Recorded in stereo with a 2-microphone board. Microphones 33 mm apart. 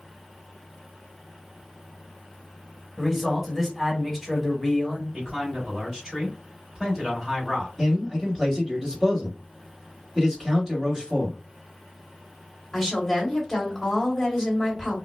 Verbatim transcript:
The result of this admixture of the real and... He climbed up a large tree, planted on a high rock. Him I can place at your disposal. It is Count de Rochefort. I shall then have done all that is in my power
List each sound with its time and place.
3.0 s a man speaking: centre (ahead or behind), 0.9 m
5.1 s a man speaking: 15° right (ahead or behind), 2 m
7.8 s a man speaking: 15° right (ahead or behind), 1.6 m
12.7 s a woman speaking: 5° left (ahead or behind), 1.6 m